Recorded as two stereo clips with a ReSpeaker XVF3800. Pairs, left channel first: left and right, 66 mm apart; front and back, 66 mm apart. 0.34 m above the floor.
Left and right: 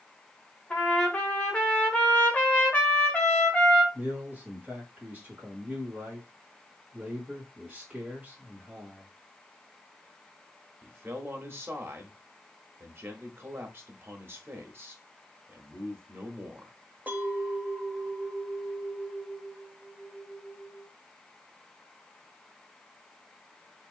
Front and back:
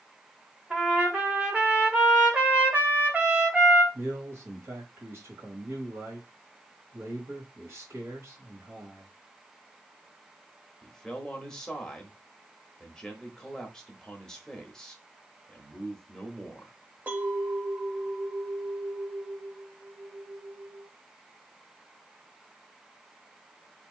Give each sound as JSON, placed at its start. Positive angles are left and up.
{"t": 0.7, "sound": "a trumpet", "azimuth_deg": 140, "distance_m": 1.1}
{"t": 3.9, "sound": "a man speaking", "azimuth_deg": -140, "distance_m": 1.5}
{"t": 10.8, "sound": "a man speaking", "azimuth_deg": -75, "distance_m": 1.1}
{"t": 17.1, "sound": "a clink", "azimuth_deg": -130, "distance_m": 0.9}